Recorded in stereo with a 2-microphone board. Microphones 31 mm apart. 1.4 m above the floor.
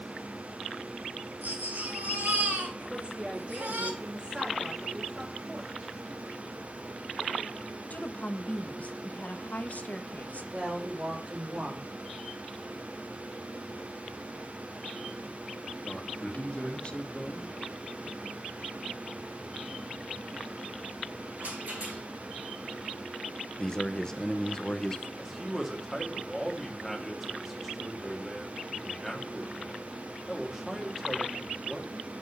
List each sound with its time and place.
1.4 s a baby crying: 75° right (ahead or behind), 4 m
2.9 s a woman speaking: 40° right (ahead or behind), 3.5 m
7.9 s a woman speaking: 55° left (ahead or behind), 1.2 m
10.5 s a woman speaking: 55° right (ahead or behind), 4 m
15.8 s a man speaking: 35° left (ahead or behind), 1.6 m
21.4 s a rattle: 65° right (ahead or behind), 6 m
23.6 s a man speaking: 25° left (ahead or behind), 1.2 m
25.2 s a man speaking: 5° right (ahead or behind), 2.5 m